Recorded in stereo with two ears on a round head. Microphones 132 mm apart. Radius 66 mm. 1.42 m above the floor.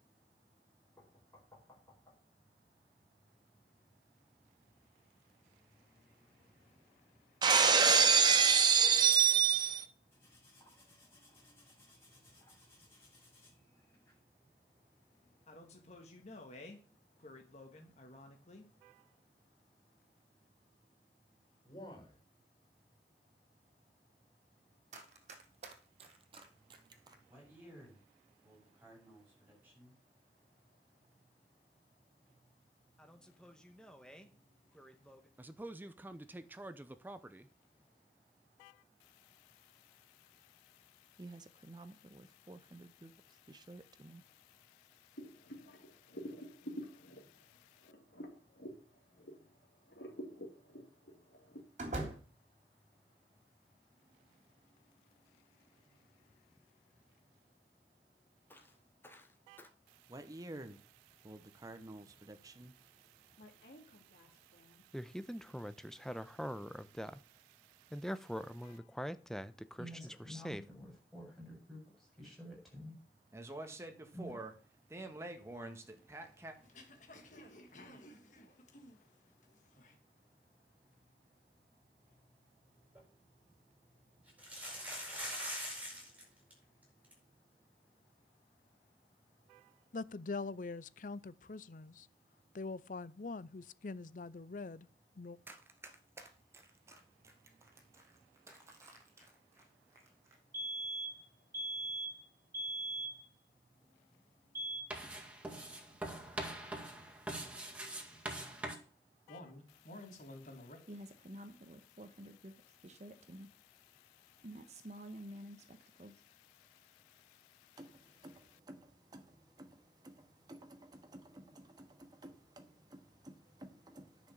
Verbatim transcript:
I don't suppose you know, eh? Queried Logan, ironically. Why? What year will the Cardinals' prediction? I don't suppose you know, eh? Queried Logan. I suppose you've come to take charge of the property. He has a chronometer worth four hundred rubles. He showed it to me. What year pulled the Cardinals' prediction? My ankle gasped. Their heathen tormentors had a horror of death, and therefore among the quiet dead the Christians were safe. Worth four hundred rubles. He showed it to me. As I said before, them leghorns that Pat Cap... Let the Delawares count their prisoners. They will find one whose skin is neither red nor... One more insolent than the rest. He has a chronometer worth four hundred rubles. He showed it to me. And that small young man in spectacles.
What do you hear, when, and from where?
1.0 s knocking: 20° left (ahead or behind), 5 m
7.4 s breaking glass: 30° right (ahead or behind), 0.9 m
10.1 s cutlery clinking: 15° left (ahead or behind), 6.5 m
15.5 s a man speaking: 50° left (ahead or behind), 1.5 m
21.6 s a man speaking: 30° left (ahead or behind), 5.5 m
24.9 s running footsteps: 50° right (ahead or behind), 2.5 m; by 27.2 s 25° right (ahead or behind), 1.6 m
27.3 s a man speaking: 15° right (ahead or behind), 7.5 m
33.0 s a man speaking: 5° left (ahead or behind), 1.7 m
35.4 s a man speaking: 10° right (ahead or behind), 0.6 m
41.2 s a woman speaking: 30° right (ahead or behind), 0.8 m
45.2 s boiling: 80° left, 2.5 m
51.8 s a door slam: 50° right (ahead or behind), 3 m
58.5 s footsteps: 15° left (ahead or behind), 2.0 m
60.1 s a man speaking: 25° right (ahead or behind), 1.1 m
63.4 s a woman speaking: 70° left (ahead or behind), 2.5 m
64.9 s a man speaking: 5° left (ahead or behind), 0.6 m
69.8 s a woman speaking: centre (ahead or behind), 7.5 m
73.3 s a man speaking: 20° right (ahead or behind), 1.7 m
76.6 s throat clearing: 55° left (ahead or behind), 1.7 m
83.0 s crumpling: 10° right (ahead or behind), 7.5 m
89.9 s a woman speaking: 55° left (ahead or behind), 0.5 m
95.5 s running footsteps: 15° right (ahead or behind), 1.4 m; by 100.4 s 20° right (ahead or behind), 4 m
100.5 s a fire alarm: 20° right (ahead or behind), 7.5 m
104.9 s writing: 10° right (ahead or behind), 2.0 m
109.3 s a man speaking: 55° left (ahead or behind), 4 m
110.9 s a woman speaking: 45° right (ahead or behind), 1.1 m
117.8 s keys jangling: 25° right (ahead or behind), 1.2 m